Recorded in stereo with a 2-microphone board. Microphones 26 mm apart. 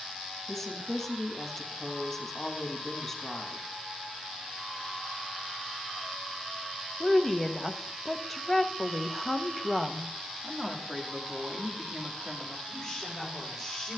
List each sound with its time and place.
0.5 s a woman speaking: 10° left (ahead or behind), 1.7 m
7.0 s a woman speaking: centre (ahead or behind), 0.8 m
10.4 s a woman speaking: 15° right (ahead or behind), 1.7 m
12.7 s a woman speaking: 10° left (ahead or behind), 4 m